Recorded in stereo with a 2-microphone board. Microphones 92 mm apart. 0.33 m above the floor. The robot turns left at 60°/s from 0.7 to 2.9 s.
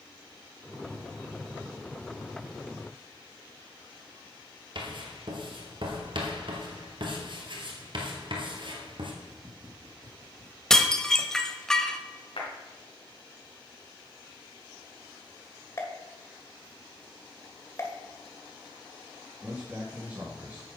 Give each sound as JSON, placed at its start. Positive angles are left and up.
{"t": 4.8, "sound": "writing", "side_deg": -60, "distance_m": 1.9}
{"t": 9.3, "sound": "footsteps", "side_deg": -30, "distance_m": 3.5}
{"t": 10.7, "sound": "dishes clattering", "side_deg": 5, "distance_m": 0.9}
{"t": 12.4, "sound": "a clap", "side_deg": 75, "distance_m": 3.0}
{"t": 15.8, "sound": "a pop", "side_deg": 30, "distance_m": 1.5}
{"t": 19.4, "sound": "a man speaking", "side_deg": -20, "distance_m": 3.0}